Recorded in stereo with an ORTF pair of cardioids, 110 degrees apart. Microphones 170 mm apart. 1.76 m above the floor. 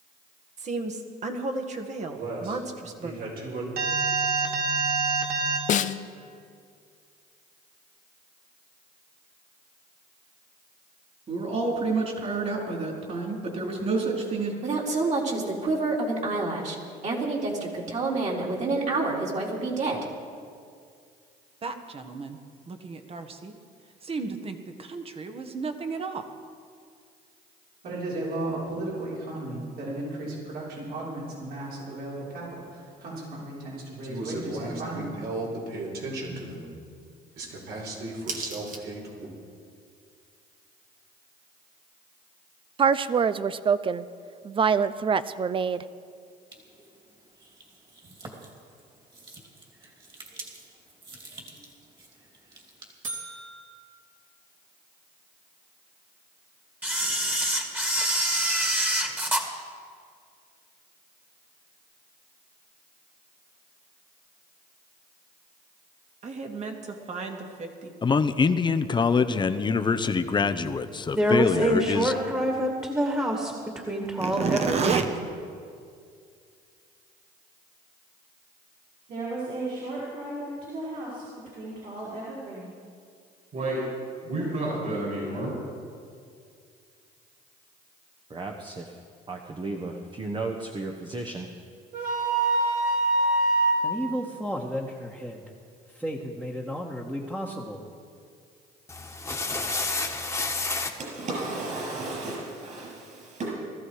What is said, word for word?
Seems unholy travail, West, monstrous book. Had two other... We were all pretty much tired out by that time, but there was no such thing as... Without so much as the quiver of an eyelash, Anthony Dexter could tell a man that within an hour his wife would be dead. That gentleman, looking at Darcy, seemed to think the country was nothing at all. But it is a law of political economy that an increase in production augments the mass of available capital, consequently tends to raise wages. He was at last compelled to pay attention to him. His capacity for self-hate. Harsh words were spoken. Violent threats were made. Meant to find the fifty. Among Indian college and university graduates, a there failure was a short is... drive up to the house between tall evergreens. There was a short drive up to the house between tall evergreens. Wait, we've not done any harm. Perhaps if I could leave a few notes for your physician. An evil thought had entered her head. Fate had made it honorably possible.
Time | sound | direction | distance
0.6 | a woman speaking | 45° right | 1.9 m
2.1 | a man speaking | 65° right | 6.5 m
3.8 | an alarm | 65° right | 3 m
5.7 | a snare drum | 50° left | 0.6 m
11.3 | a man speaking | 40° right | 4.5 m
14.6 | a woman speaking | 45° right | 3.5 m
21.6 | a woman speaking | 35° right | 1.5 m
27.8 | a man speaking | 65° right | 6.5 m
34.0 | a man speaking | 70° right | 5.5 m
38.3 | a crack | 50° right | 2 m
42.8 | a woman speaking | 30° right | 0.6 m
46.5 | crushing | 30° right | 3 m
53.0 | a buzzer | 50° right | 3 m
56.8 | a camera shutter | 10° right | 2 m
66.2 | a woman speaking | 45° right | 2.5 m
68.0 | a man speaking | 30° left | 0.8 m
71.2 | a woman speaking | 15° right | 2 m
74.2 | a zipper | 40° right | 1.1 m
79.1 | a woman speaking | 55° right | 5.5 m
83.5 | a man speaking | 50° right | 7.5 m
88.3 | a man speaking | 25° right | 1.3 m
91.9 | a flute | 65° right | 4 m
93.8 | a man speaking | 5° right | 1.7 m
98.9 | crumpling | 15° left | 1.6 m
101.0 | a drawer | 45° right | 7 m